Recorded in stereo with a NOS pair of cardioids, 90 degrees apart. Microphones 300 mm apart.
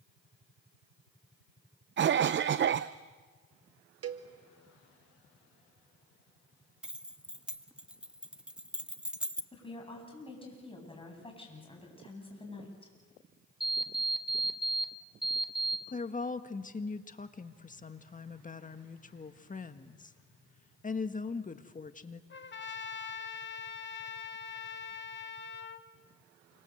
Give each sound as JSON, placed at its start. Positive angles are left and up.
{"t": 2.0, "sound": "a cough", "azimuth_deg": -40, "distance_m": 0.6}
{"t": 4.0, "sound": "a cowbell", "azimuth_deg": -55, "distance_m": 2.0}
{"t": 6.8, "sound": "keys jangling", "azimuth_deg": -5, "distance_m": 1.2}
{"t": 9.5, "sound": "a woman speaking", "azimuth_deg": 20, "distance_m": 9.0}
{"t": 13.6, "sound": "an alarm clock", "azimuth_deg": 0, "distance_m": 3.0}
{"t": 15.9, "sound": "a woman speaking", "azimuth_deg": 25, "distance_m": 1.7}
{"t": 22.3, "sound": "a trumpet", "azimuth_deg": 40, "distance_m": 1.8}